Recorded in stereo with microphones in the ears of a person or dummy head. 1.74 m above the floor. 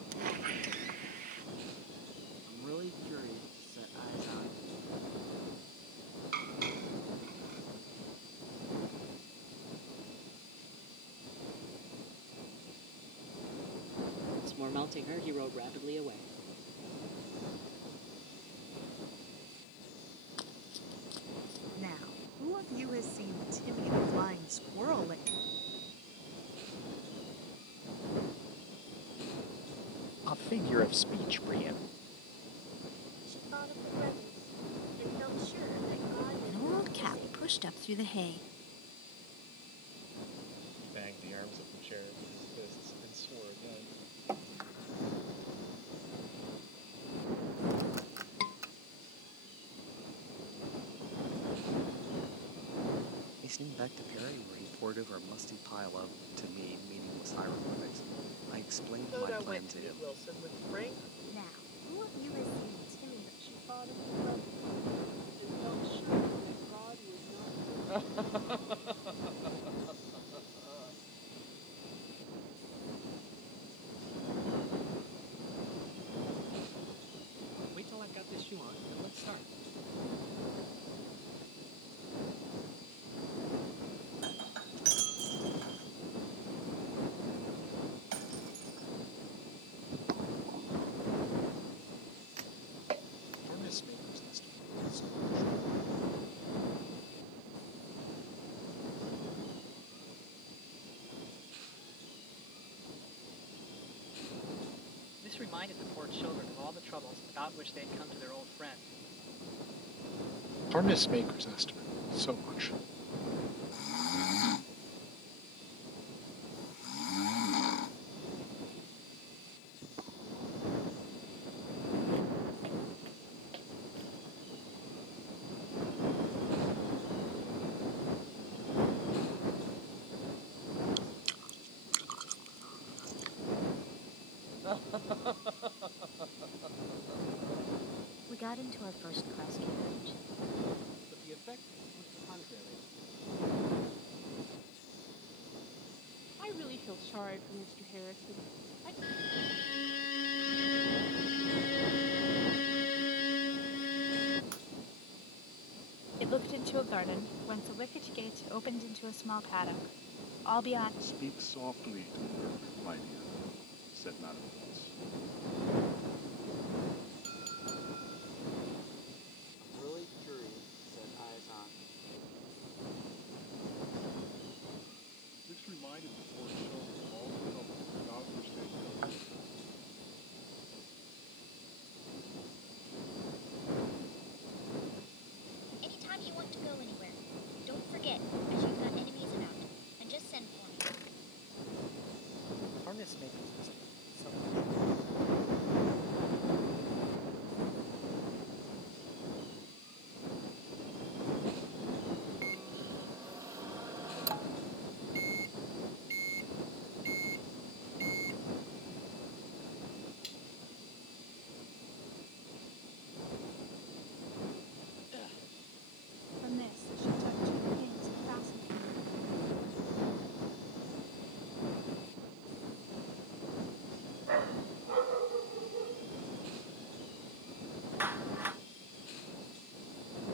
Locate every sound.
0.1 s a squeak: 50° right (ahead or behind)
2.5 s a man speaking: 70° right (ahead or behind)
6.3 s dishes clattering: 55° right (ahead or behind)
14.4 s a man speaking: 35° right (ahead or behind)
20.4 s running footsteps: 65° left (ahead or behind); by 21.6 s 60° left (ahead or behind)
21.8 s a woman speaking: 60° right (ahead or behind)
25.3 s a bicycle bell: 60° right (ahead or behind)
30.3 s a man speaking: 50° left (ahead or behind)
33.3 s a woman speaking: 65° right (ahead or behind)
36.5 s a woman speaking: 70° left (ahead or behind)
40.8 s a man speaking: 30° right (ahead or behind)
44.3 s dripping: 20° right (ahead or behind)
48.4 s a scream: 70° left (ahead or behind)
53.4 s a man speaking: 85° right
59.1 s a woman speaking: 10° left (ahead or behind)
61.3 s a woman speaking: 55° left (ahead or behind)
63.4 s a woman speaking: 30° right (ahead or behind)
67.9 s laughter: centre (ahead or behind)
77.7 s a man speaking: 40° right (ahead or behind)
84.1 s breaking glass: 80° right
89.9 s footsteps: 45° right (ahead or behind); by 93.4 s 25° right (ahead or behind)
93.5 s a man speaking: 80° left
105.2 s a man speaking: 10° right (ahead or behind)
110.7 s a man speaking: 5° right (ahead or behind)
113.7 s snoring: 55° left (ahead or behind)
119.8 s footsteps: 25° right (ahead or behind)
131.0 s chewing: 85° right
134.6 s laughter: 35° right (ahead or behind)
138.3 s a woman speaking: 10° left (ahead or behind)
141.1 s a man speaking: 5° right (ahead or behind)
146.4 s a woman speaking: 10° left (ahead or behind)
149.0 s a violin: 55° left (ahead or behind)
154.5 s breaking glass: 65° right (ahead or behind)
156.2 s a woman speaking: 25° left (ahead or behind)
161.0 s a man speaking: 20° left (ahead or behind)
167.2 s a clink: 25° right (ahead or behind)
169.6 s a man speaking: 25° left (ahead or behind)
175.5 s a man speaking: 15° left (ahead or behind)
179.0 s a thud: 50° right (ahead or behind)
185.8 s a woman speaking: 50° left (ahead or behind)
190.8 s a door slam: 15° left (ahead or behind)
192.8 s a man speaking: 10° left (ahead or behind)
202.4 s a microwave: 15° right (ahead or behind)
210.2 s frying: centre (ahead or behind)
215.1 s a gasp: 40° left (ahead or behind)
216.4 s a woman speaking: 65° right (ahead or behind)
218.7 s an explosion: 55° right (ahead or behind)
224.3 s a dog barking: 70° right (ahead or behind)
228.0 s a clap: 15° right (ahead or behind)